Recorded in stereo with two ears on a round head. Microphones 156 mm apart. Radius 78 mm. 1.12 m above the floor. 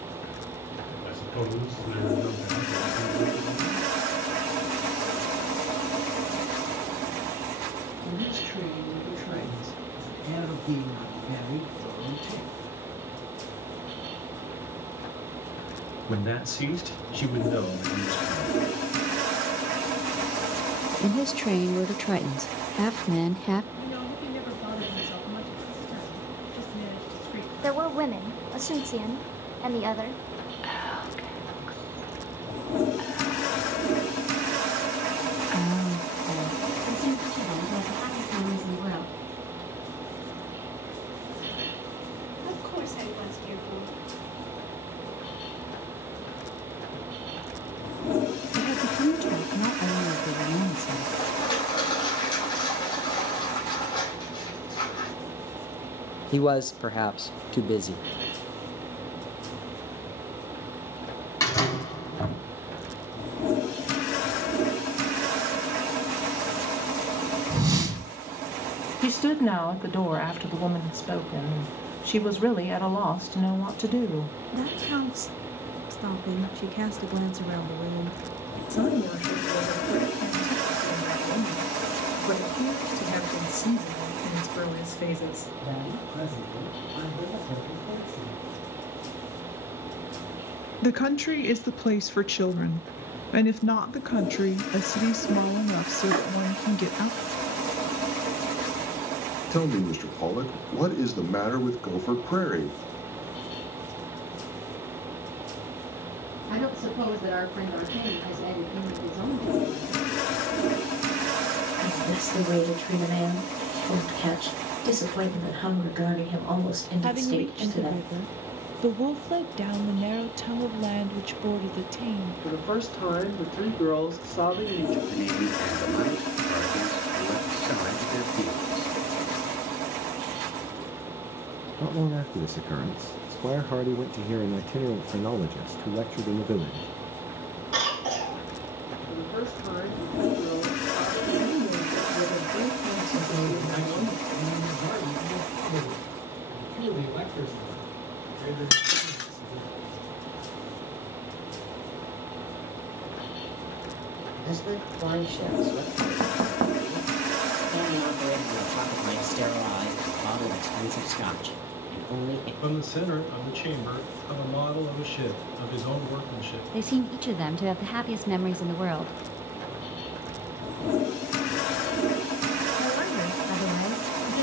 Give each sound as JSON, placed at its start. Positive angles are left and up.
{"t": 1.0, "sound": "a man speaking", "side_deg": 50, "distance_m": 3.5}
{"t": 8.0, "sound": "a woman speaking", "side_deg": -65, "distance_m": 7.0}
{"t": 10.0, "sound": "a man speaking", "side_deg": -25, "distance_m": 8.5}
{"t": 16.1, "sound": "a man speaking", "side_deg": 75, "distance_m": 3.0}
{"t": 21.0, "sound": "a woman speaking", "side_deg": 5, "distance_m": 0.5}
{"t": 23.8, "sound": "a woman speaking", "side_deg": 70, "distance_m": 4.5}
{"t": 27.6, "sound": "a woman speaking", "side_deg": -15, "distance_m": 0.9}
{"t": 30.6, "sound": "whispering", "side_deg": 5, "distance_m": 1.5}
{"t": 36.9, "sound": "a woman speaking", "side_deg": -30, "distance_m": 9.5}
{"t": 42.4, "sound": "a woman speaking", "side_deg": -40, "distance_m": 4.0}
{"t": 48.6, "sound": "a woman speaking", "side_deg": 40, "distance_m": 0.7}
{"t": 51.2, "sound": "crushing", "side_deg": 25, "distance_m": 4.0}
{"t": 56.3, "sound": "a man speaking", "side_deg": 25, "distance_m": 0.5}
{"t": 61.4, "sound": "a door slam", "side_deg": 20, "distance_m": 3.5}
{"t": 67.5, "sound": "a whoosh", "side_deg": -20, "distance_m": 2.0}
{"t": 69.0, "sound": "a woman speaking", "side_deg": 10, "distance_m": 1.6}
{"t": 74.5, "sound": "a woman speaking", "side_deg": -60, "distance_m": 1.1}
{"t": 78.7, "sound": "a woman speaking", "side_deg": 60, "distance_m": 2.0}
{"t": 85.6, "sound": "a man speaking", "side_deg": -25, "distance_m": 3.0}
{"t": 90.8, "sound": "a woman speaking", "side_deg": 60, "distance_m": 0.8}
{"t": 96.1, "sound": "a thud", "side_deg": -65, "distance_m": 6.0}
{"t": 99.5, "sound": "a man speaking", "side_deg": 15, "distance_m": 1.6}
{"t": 106.5, "sound": "a woman speaking", "side_deg": -45, "distance_m": 7.5}
{"t": 111.8, "sound": "a woman speaking", "side_deg": -30, "distance_m": 8.5}
{"t": 117.0, "sound": "a woman speaking", "side_deg": -35, "distance_m": 0.6}
{"t": 122.4, "sound": "a woman speaking", "side_deg": 30, "distance_m": 2.0}
{"t": 125.1, "sound": "a man speaking", "side_deg": 55, "distance_m": 2.0}
{"t": 131.8, "sound": "a man speaking", "side_deg": -10, "distance_m": 0.5}
{"t": 137.7, "sound": "a cough", "side_deg": -40, "distance_m": 8.5}
{"t": 139.1, "sound": "a woman speaking", "side_deg": 60, "distance_m": 2.5}
{"t": 141.3, "sound": "a woman speaking", "side_deg": -40, "distance_m": 8.5}
{"t": 143.1, "sound": "a man speaking", "side_deg": -55, "distance_m": 8.5}
{"t": 148.7, "sound": "dishes clattering", "side_deg": 65, "distance_m": 1.1}
{"t": 154.4, "sound": "a man speaking", "side_deg": -30, "distance_m": 4.0}
{"t": 156.0, "sound": "knocking", "side_deg": -40, "distance_m": 0.9}
{"t": 157.7, "sound": "a man speaking", "side_deg": -35, "distance_m": 1.8}
{"t": 162.6, "sound": "a man speaking", "side_deg": 80, "distance_m": 3.0}
{"t": 166.7, "sound": "a woman speaking", "side_deg": -5, "distance_m": 0.8}
{"t": 172.8, "sound": "a woman speaking", "side_deg": 70, "distance_m": 1.1}